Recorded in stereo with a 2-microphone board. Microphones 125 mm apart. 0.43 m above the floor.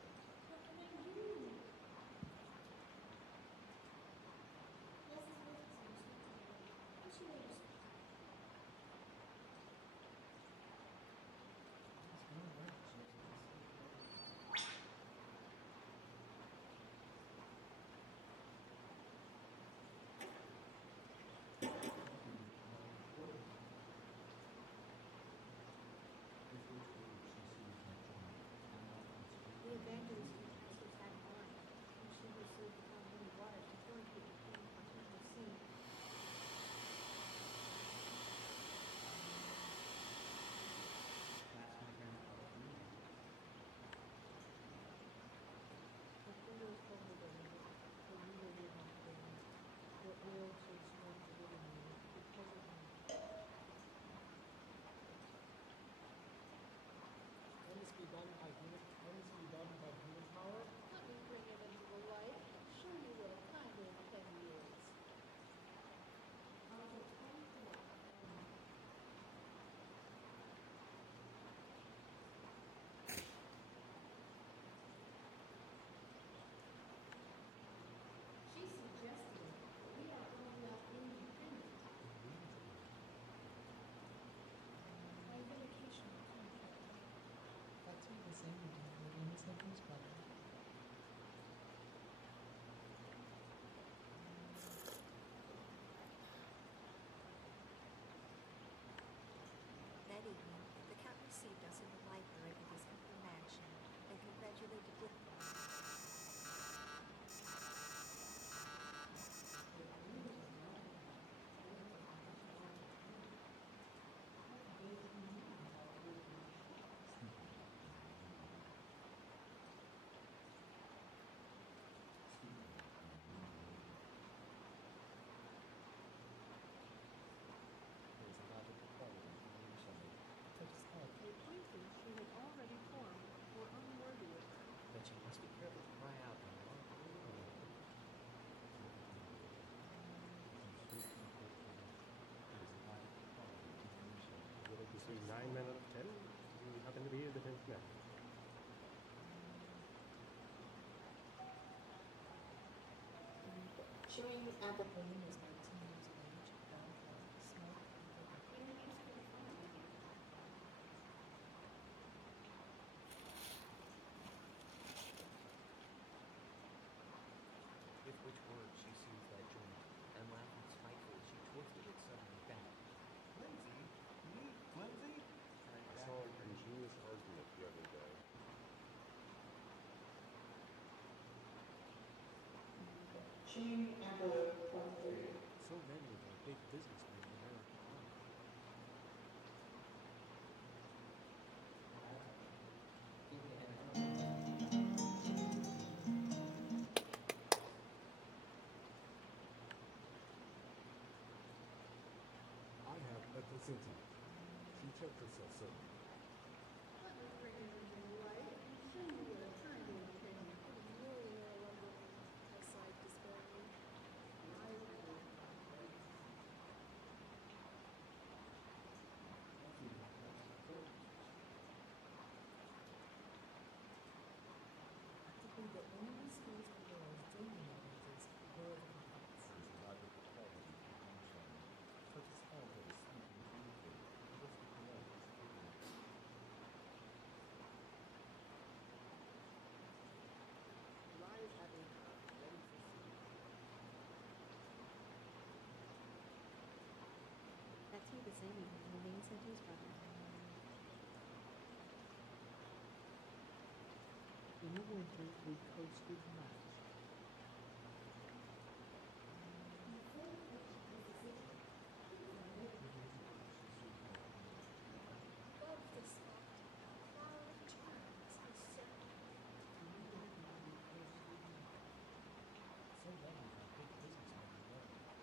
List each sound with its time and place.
0.5 s a woman speaking: 60° right (ahead or behind), 4 m
2.2 s footsteps: 5° left (ahead or behind), 0.5 m; by 4.3 s 75° right (ahead or behind), 3 m
5.1 s a woman speaking: 50° left (ahead or behind), 6.5 m
11.9 s a man speaking: 35° right (ahead or behind), 3.5 m
14.0 s a bird: 70° right (ahead or behind), 3.5 m
20.2 s a door slam: 75° right (ahead or behind), 5.5 m
22.0 s a man speaking: 30° left (ahead or behind), 8 m
26.5 s a man speaking: 5° right (ahead or behind), 2.5 m
29.6 s a woman speaking: 15° right (ahead or behind), 1.5 m
35.7 s a hair dryer: 50° left (ahead or behind), 3 m
41.5 s a man speaking: centre (ahead or behind), 7 m
46.3 s a woman speaking: 40° right (ahead or behind), 1.3 m
53.1 s a cowbell: 85° left, 1.9 m
57.6 s a man speaking: 35° left (ahead or behind), 1.6 m
59.0 s a man speaking: 10° left (ahead or behind), 1.8 m
60.9 s a woman speaking: 45° right (ahead or behind), 1.7 m
66.7 s a woman speaking: 35° left (ahead or behind), 4.5 m
73.1 s tearing paper: 20° right (ahead or behind), 2 m
78.5 s a woman speaking: 60° left (ahead or behind), 6.5 m
82.0 s a man speaking: 25° left (ahead or behind), 1.1 m
85.3 s a woman speaking: 60° left (ahead or behind), 1.9 m
87.9 s a woman speaking: 40° right (ahead or behind), 2 m
94.5 s a gasp: 25° right (ahead or behind), 1.0 m
100.1 s a woman speaking: centre (ahead or behind), 1.2 m
105.4 s an alarm: centre (ahead or behind), 3.5 m
109.7 s a woman speaking: 55° left (ahead or behind), 8 m
114.5 s a woman speaking: 65° left (ahead or behind), 4 m
117.1 s a man speaking: 70° right (ahead or behind), 5.5 m
122.3 s a man speaking: 40° left (ahead or behind), 7.5 m
128.2 s a man speaking: 60° right (ahead or behind), 1.8 m
131.2 s a woman speaking: 25° left (ahead or behind), 0.8 m
134.9 s a man speaking: 5° right (ahead or behind), 2.0 m
136.9 s a man speaking: 30° left (ahead or behind), 4 m
140.9 s a bicycle bell: 45° left (ahead or behind), 9.5 m
142.5 s a man speaking: 10° left (ahead or behind), 3 m
144.6 s a man speaking: 25° left (ahead or behind), 0.8 m
151.4 s a piano: 55° left (ahead or behind), 2.5 m
153.4 s chewing: 40° left (ahead or behind), 1.1 m
154.9 s a woman speaking: 70° right (ahead or behind), 1.9 m
158.5 s a woman speaking: 65° right (ahead or behind), 4.5 m
163.0 s tearing paper: 60° right (ahead or behind), 0.7 m
168.0 s a man speaking: 10° right (ahead or behind), 1.6 m
173.3 s a man speaking: 20° left (ahead or behind), 2 m
175.9 s a man speaking: 20° left (ahead or behind), 1.0 m
182.8 s chewing: 75° left (ahead or behind), 6.5 m
185.6 s a man speaking: 25° right (ahead or behind), 0.8 m
191.9 s a man speaking: 40° left (ahead or behind), 7.5 m
193.9 s a guitar: 65° left (ahead or behind), 1.5 m
197.0 s a clap: 5° right (ahead or behind), 0.6 m
202.8 s a man speaking: 25° right (ahead or behind), 0.9 m
207.0 s a woman speaking: 25° left (ahead or behind), 6 m
210.7 s a woman speaking: 40° right (ahead or behind), 1.1 m
214.4 s a man speaking: 5° right (ahead or behind), 6 m
219.6 s a man speaking: 55° left (ahead or behind), 6.5 m
225.2 s a woman speaking: 20° right (ahead or behind), 1.9 m
229.5 s a man speaking: 20° left (ahead or behind), 2.5 m
235.8 s a snare drum: 40° left (ahead or behind), 8 m
241.1 s a man speaking: 15° right (ahead or behind), 0.9 m
247.9 s a woman speaking: 10° left (ahead or behind), 0.7 m
254.6 s a woman speaking: 25° left (ahead or behind), 0.7 m
259.9 s a woman speaking: 80° left, 5.5 m
262.8 s a man speaking: 25° left (ahead or behind), 4.5 m
265.5 s a woman speaking: 45° right (ahead or behind), 2 m
269.8 s a woman speaking: 45° left (ahead or behind), 6 m
272.9 s a man speaking: 55° left (ahead or behind), 1.7 m